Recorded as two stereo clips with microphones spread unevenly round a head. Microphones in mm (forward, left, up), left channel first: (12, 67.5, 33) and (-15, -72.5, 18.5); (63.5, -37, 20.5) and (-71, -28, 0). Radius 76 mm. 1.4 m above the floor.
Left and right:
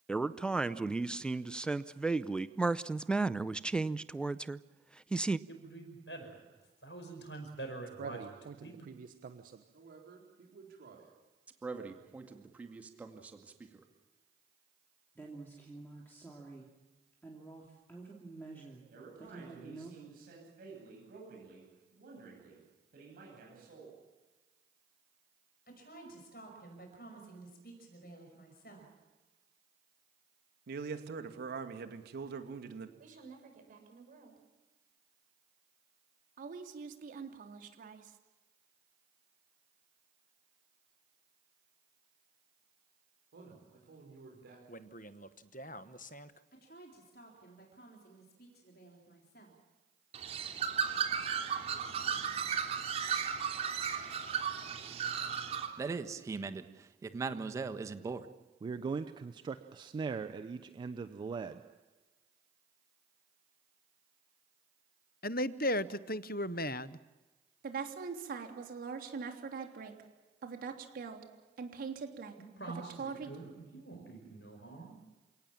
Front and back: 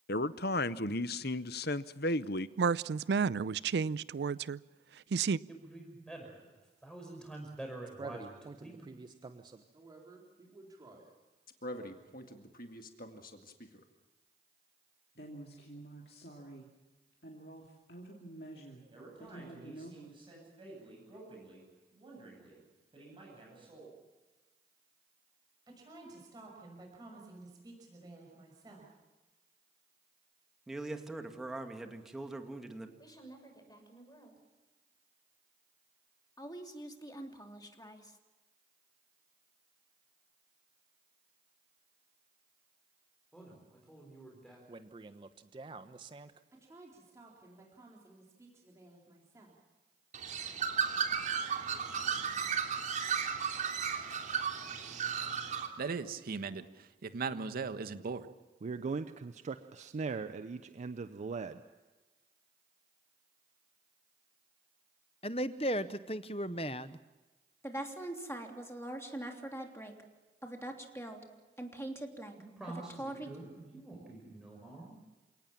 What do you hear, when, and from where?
0.1 s a man speaking: 5° right, 0.8 m
2.6 s a woman speaking: 160° left, 0.6 m
5.5 s a man speaking: 80° left, 5.5 m
7.9 s a man speaking: 130° right, 1.3 m
9.7 s a man speaking: 120° right, 4 m
11.5 s a man speaking: 20° right, 2 m
15.2 s a woman speaking: straight ahead, 3 m
18.9 s a man speaking: 130° right, 10 m
25.7 s a woman speaking: 105° left, 6 m
30.7 s a man speaking: 100° right, 2.5 m
33.0 s a woman speaking: 65° right, 6.5 m
36.4 s a woman speaking: 65° right, 2.5 m
43.3 s a man speaking: 90° right, 5 m
44.7 s a man speaking: 115° left, 1.2 m
46.5 s a woman speaking: 100° left, 4 m
50.1 s a bird: 155° right, 3 m
55.8 s a man speaking: 170° right, 1.5 m
58.6 s a man speaking: 160° right, 0.9 m
65.2 s a man speaking: 55° left, 0.8 m
67.6 s a woman speaking: 75° right, 3 m
72.4 s a man speaking: 85° left, 4.5 m